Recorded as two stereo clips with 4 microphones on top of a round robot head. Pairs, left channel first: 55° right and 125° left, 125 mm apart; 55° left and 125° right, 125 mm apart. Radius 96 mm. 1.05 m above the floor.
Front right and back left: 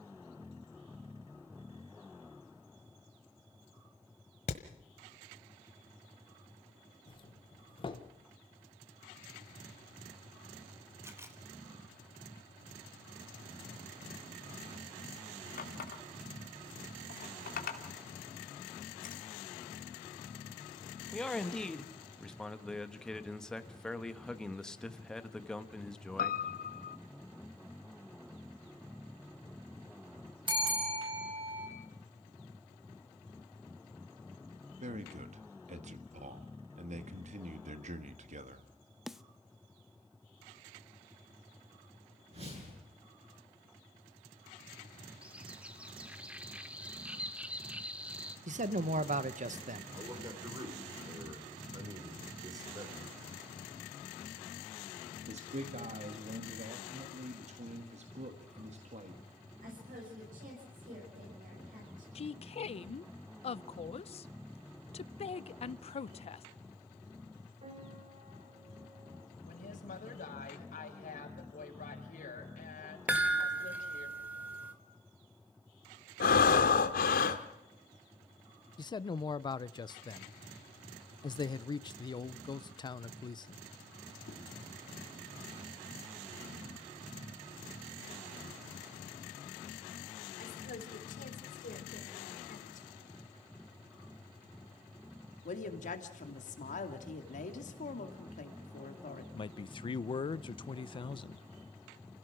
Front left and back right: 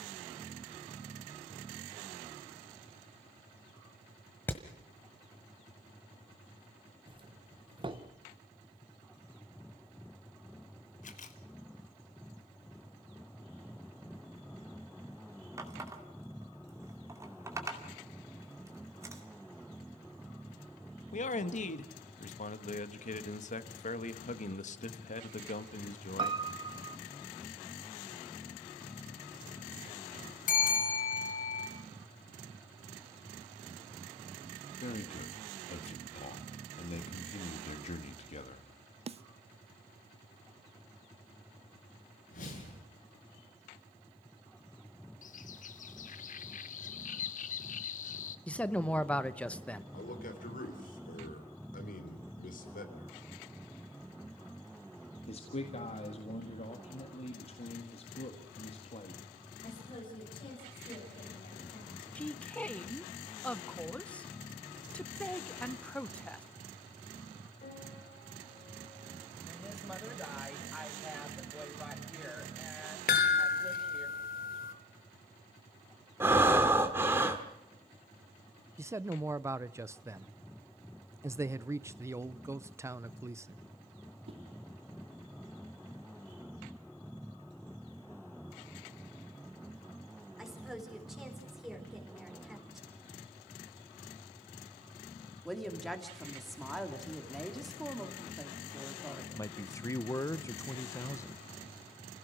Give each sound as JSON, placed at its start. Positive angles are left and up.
{"t": 4.5, "sound": "hammering", "azimuth_deg": -20, "distance_m": 1.4}
{"t": 7.1, "sound": "a doorbell", "azimuth_deg": -90, "distance_m": 1.6}
{"t": 11.0, "sound": "a camera shutter", "azimuth_deg": 55, "distance_m": 1.9}
{"t": 15.6, "sound": "a running tap", "azimuth_deg": -55, "distance_m": 2.5}
{"t": 21.1, "sound": "a man speaking", "azimuth_deg": 30, "distance_m": 1.1}
{"t": 26.2, "sound": "a piano", "azimuth_deg": -70, "distance_m": 0.6}
{"t": 30.5, "sound": "a bell", "azimuth_deg": 70, "distance_m": 6.0}
{"t": 34.8, "sound": "a man speaking", "azimuth_deg": 95, "distance_m": 1.4}
{"t": 39.1, "sound": "a snare drum", "azimuth_deg": -150, "distance_m": 0.5}
{"t": 42.3, "sound": "a whoosh", "azimuth_deg": 80, "distance_m": 8.0}
{"t": 45.2, "sound": "a bird", "azimuth_deg": 45, "distance_m": 1.0}
{"t": 48.5, "sound": "a man speaking", "azimuth_deg": 135, "distance_m": 1.0}
{"t": 49.9, "sound": "a man speaking", "azimuth_deg": 65, "distance_m": 3.5}
{"t": 55.3, "sound": "a man speaking", "azimuth_deg": 95, "distance_m": 1.7}
{"t": 59.6, "sound": "a woman speaking", "azimuth_deg": 110, "distance_m": 6.5}
{"t": 62.1, "sound": "a woman speaking", "azimuth_deg": -25, "distance_m": 0.7}
{"t": 67.6, "sound": "a piano", "azimuth_deg": 85, "distance_m": 6.0}
{"t": 69.5, "sound": "a woman speaking", "azimuth_deg": -35, "distance_m": 5.0}
{"t": 73.1, "sound": "a chime", "azimuth_deg": 45, "distance_m": 1.2}
{"t": 76.2, "sound": "breathing", "azimuth_deg": -50, "distance_m": 1.3}
{"t": 78.8, "sound": "a man speaking", "azimuth_deg": -75, "distance_m": 0.6}
{"t": 84.3, "sound": "a whoosh", "azimuth_deg": -85, "distance_m": 1.8}
{"t": 90.4, "sound": "a woman speaking", "azimuth_deg": -35, "distance_m": 4.0}
{"t": 95.5, "sound": "a woman speaking", "azimuth_deg": -35, "distance_m": 2.5}
{"t": 99.3, "sound": "a man speaking", "azimuth_deg": -10, "distance_m": 0.6}